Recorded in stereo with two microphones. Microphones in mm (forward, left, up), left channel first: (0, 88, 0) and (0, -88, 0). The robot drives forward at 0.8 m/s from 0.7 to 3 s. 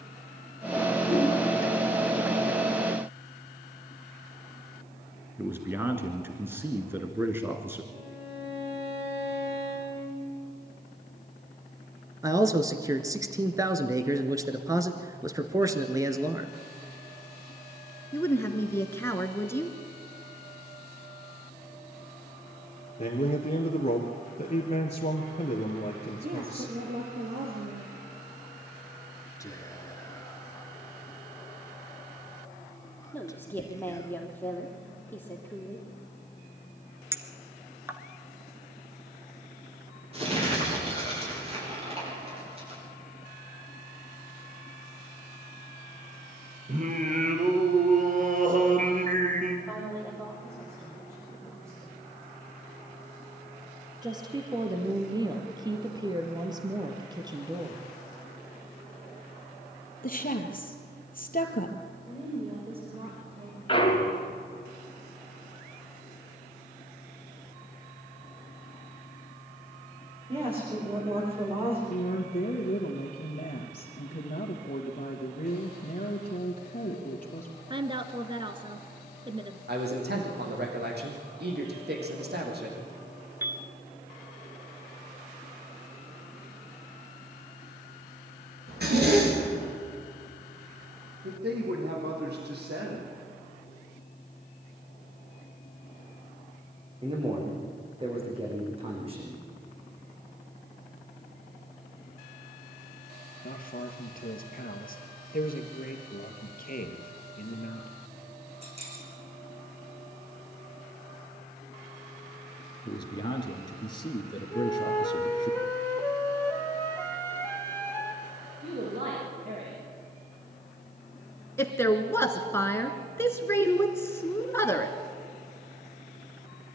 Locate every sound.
1.1 s a whoosh: 75° right (ahead or behind), 8.5 m
5.4 s a man speaking: 15° right (ahead or behind), 1.5 m
7.9 s a violin: 35° right (ahead or behind), 4 m
12.2 s a man speaking: 20° right (ahead or behind), 1.4 m
18.1 s a woman speaking: 15° left (ahead or behind), 1.2 m
23.0 s a man speaking: 40° left (ahead or behind), 2 m
26.2 s a woman speaking: 60° right (ahead or behind), 2.5 m
29.4 s whispering: 20° left (ahead or behind), 1.5 m
33.1 s a woman speaking: 10° left (ahead or behind), 3 m
37.1 s a clink: 15° right (ahead or behind), 1.0 m
40.1 s crumpling: 35° right (ahead or behind), 8.5 m
46.7 s singing: 50° right (ahead or behind), 2.5 m
49.6 s a woman speaking: 15° right (ahead or behind), 8 m
54.0 s a woman speaking: 25° right (ahead or behind), 2.5 m
60.0 s a woman speaking: 55° left (ahead or behind), 2.5 m
62.1 s a woman speaking: 30° right (ahead or behind), 5 m
63.7 s a clunk: 30° left (ahead or behind), 1.9 m
70.3 s a woman speaking: 30° right (ahead or behind), 8 m
71.9 s a woman speaking: 50° left (ahead or behind), 2.5 m
77.7 s a woman speaking: 30° right (ahead or behind), 1.1 m
79.7 s a man speaking: 70° right (ahead or behind), 4 m
83.4 s a piano: 15° right (ahead or behind), 1.1 m
88.7 s a zipper: 65° right (ahead or behind), 6 m
91.2 s a man speaking: 70° right (ahead or behind), 4 m
97.0 s a man speaking: 30° right (ahead or behind), 5.5 m
103.4 s a man speaking: 55° left (ahead or behind), 2 m
108.6 s keys jangling: 35° right (ahead or behind), 4 m
112.8 s a man speaking: 25° left (ahead or behind), 1.8 m
114.5 s a flute: 10° left (ahead or behind), 1.7 m
118.6 s a woman speaking: 55° right (ahead or behind), 8 m
121.6 s a woman speaking: 15° left (ahead or behind), 1.5 m